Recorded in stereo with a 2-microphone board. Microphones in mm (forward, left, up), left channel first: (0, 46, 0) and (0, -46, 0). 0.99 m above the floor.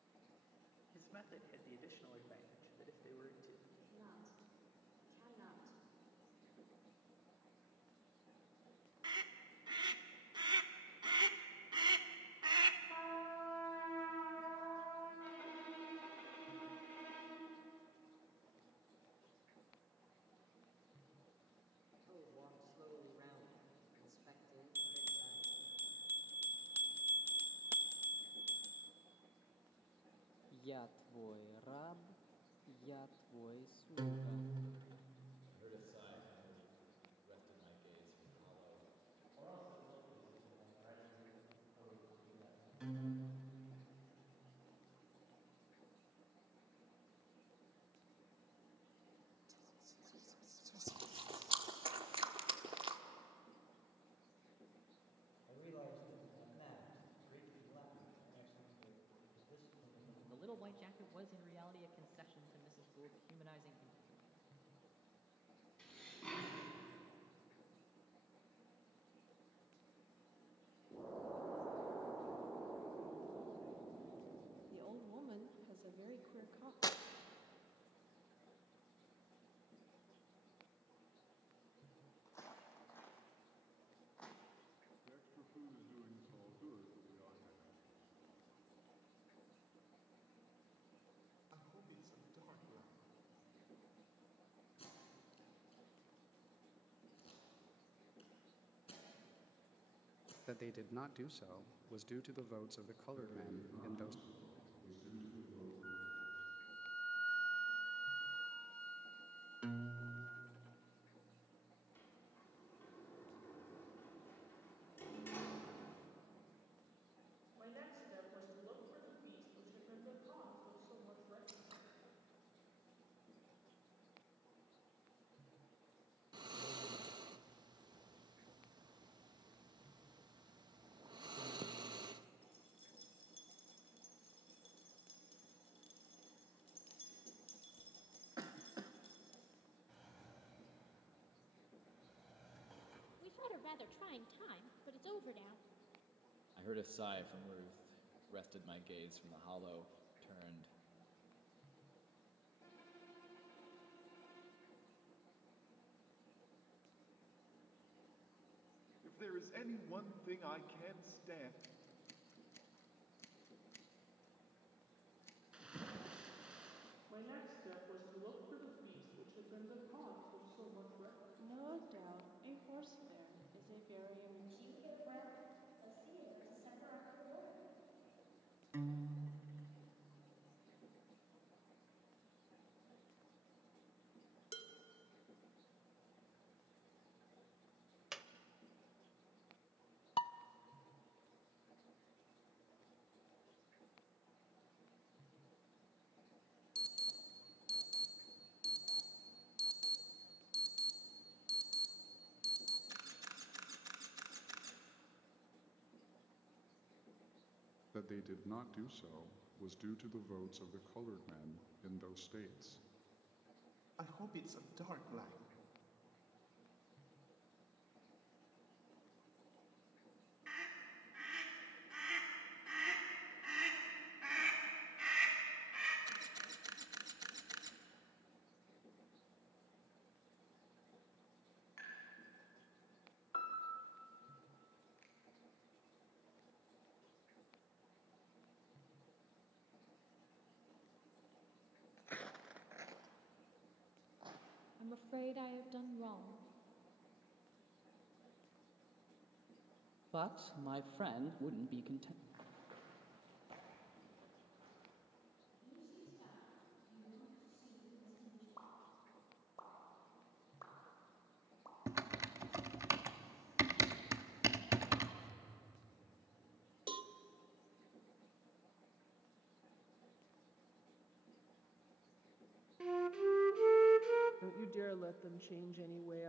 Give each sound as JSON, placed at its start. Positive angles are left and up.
{"t": 0.9, "sound": "a man speaking", "side_deg": 20, "distance_m": 1.9}
{"t": 3.7, "sound": "a woman speaking", "side_deg": -30, "distance_m": 4.5}
{"t": 9.0, "sound": "a scream", "side_deg": -50, "distance_m": 1.1}
{"t": 12.9, "sound": "a trumpet", "side_deg": 25, "distance_m": 8.0}
{"t": 15.2, "sound": "a violin", "side_deg": 20, "distance_m": 7.5}
{"t": 22.1, "sound": "a man speaking", "side_deg": -40, "distance_m": 4.0}
{"t": 24.8, "sound": "a bell", "side_deg": -20, "distance_m": 0.7}
{"t": 30.5, "sound": "a man speaking", "side_deg": 65, "distance_m": 0.6}
{"t": 34.0, "sound": "a guitar", "side_deg": -50, "distance_m": 1.2}
{"t": 35.5, "sound": "a man speaking", "side_deg": -80, "distance_m": 3.0}
{"t": 39.4, "sound": "a man speaking", "side_deg": -40, "distance_m": 5.5}
{"t": 42.8, "sound": "a guitar", "side_deg": -5, "distance_m": 6.5}
{"t": 49.5, "sound": "whispering", "side_deg": -35, "distance_m": 0.6}
{"t": 50.9, "sound": "chewing", "side_deg": -65, "distance_m": 1.3}
{"t": 55.5, "sound": "a man speaking", "side_deg": 85, "distance_m": 4.5}
{"t": 60.3, "sound": "a man speaking", "side_deg": -10, "distance_m": 1.1}
{"t": 65.8, "sound": "dishes clattering", "side_deg": 10, "distance_m": 6.0}
{"t": 70.9, "sound": "an explosion", "side_deg": 15, "distance_m": 8.5}
{"t": 74.7, "sound": "a woman speaking", "side_deg": -65, "distance_m": 1.7}
{"t": 76.8, "sound": "tearing paper", "side_deg": 40, "distance_m": 0.9}
{"t": 82.2, "sound": "footsteps", "side_deg": 30, "distance_m": 2.5}
{"t": 85.0, "sound": "a man speaking", "side_deg": -20, "distance_m": 1.7}
{"t": 91.5, "sound": "a man speaking", "side_deg": -45, "distance_m": 3.5}
{"t": 94.8, "sound": "tape being pulled", "side_deg": 80, "distance_m": 6.0}
{"t": 100.5, "sound": "a man speaking", "side_deg": 0, "distance_m": 0.6}
{"t": 103.2, "sound": "a man speaking", "side_deg": 0, "distance_m": 9.5}
{"t": 105.8, "sound": "a flute", "side_deg": 10, "distance_m": 0.5}
{"t": 109.6, "sound": "a guitar", "side_deg": -10, "distance_m": 0.7}
{"t": 112.0, "sound": "a sliding door", "side_deg": 20, "distance_m": 3.0}
{"t": 117.6, "sound": "a woman speaking", "side_deg": -35, "distance_m": 5.5}
{"t": 121.5, "sound": "scissors", "side_deg": -70, "distance_m": 2.0}
{"t": 126.3, "sound": "snoring", "side_deg": -50, "distance_m": 0.6}
{"t": 132.4, "sound": "keys jangling", "side_deg": 85, "distance_m": 3.5}
{"t": 138.4, "sound": "a cough", "side_deg": -40, "distance_m": 1.0}
{"t": 139.9, "sound": "a drawer", "side_deg": 0, "distance_m": 3.5}
{"t": 143.2, "sound": "a woman speaking", "side_deg": 70, "distance_m": 1.0}
{"t": 146.6, "sound": "a man speaking", "side_deg": -70, "distance_m": 0.8}
{"t": 152.6, "sound": "a violin", "side_deg": 30, "distance_m": 5.0}
{"t": 159.1, "sound": "a man speaking", "side_deg": 20, "distance_m": 1.5}
{"t": 161.6, "sound": "scissors", "side_deg": 25, "distance_m": 1.5}
{"t": 165.5, "sound": "a splash", "side_deg": -10, "distance_m": 2.5}
{"t": 167.1, "sound": "a woman speaking", "side_deg": -50, "distance_m": 3.0}
{"t": 171.4, "sound": "a woman speaking", "side_deg": -55, "distance_m": 2.5}
{"t": 174.5, "sound": "a woman speaking", "side_deg": -85, "distance_m": 8.5}
{"t": 178.7, "sound": "a guitar", "side_deg": -25, "distance_m": 1.5}
{"t": 184.5, "sound": "dishes clattering", "side_deg": 80, "distance_m": 1.6}
{"t": 188.1, "sound": "a squeak", "side_deg": -5, "distance_m": 0.9}
{"t": 190.2, "sound": "dishes clattering", "side_deg": 70, "distance_m": 0.5}
{"t": 196.8, "sound": "an alarm", "side_deg": 10, "distance_m": 1.8}
{"t": 202.9, "sound": "a camera shutter", "side_deg": -40, "distance_m": 1.5}
{"t": 207.9, "sound": "a man speaking", "side_deg": 0, "distance_m": 0.8}
{"t": 214.0, "sound": "a man speaking", "side_deg": -40, "distance_m": 1.7}
{"t": 220.5, "sound": "a scream", "side_deg": -10, "distance_m": 3.0}
{"t": 226.1, "sound": "a camera shutter", "side_deg": -40, "distance_m": 1.1}
{"t": 231.8, "sound": "tapping", "side_deg": 30, "distance_m": 7.5}
{"t": 233.3, "sound": "a piano", "side_deg": 75, "distance_m": 2.0}
{"t": 235.0, "sound": "a finger snap", "side_deg": 20, "distance_m": 4.5}
{"t": 242.0, "sound": "footsteps", "side_deg": 30, "distance_m": 1.1}
{"t": 244.8, "sound": "a woman speaking", "side_deg": -75, "distance_m": 1.3}
{"t": 250.1, "sound": "a man speaking", "side_deg": -65, "distance_m": 0.9}
{"t": 252.2, "sound": "running footsteps", "side_deg": -60, "distance_m": 5.5}
{"t": 255.5, "sound": "a woman speaking", "side_deg": 80, "distance_m": 10.0}
{"t": 258.6, "sound": "a pop", "side_deg": 40, "distance_m": 4.5}
{"t": 261.9, "sound": "typing on a keyboard", "side_deg": -30, "distance_m": 0.7}
{"t": 266.9, "sound": "a cowbell", "side_deg": -60, "distance_m": 0.8}
{"t": 272.8, "sound": "a flute", "side_deg": -10, "distance_m": 0.7}
{"t": 274.4, "sound": "a woman speaking", "side_deg": 25, "distance_m": 0.7}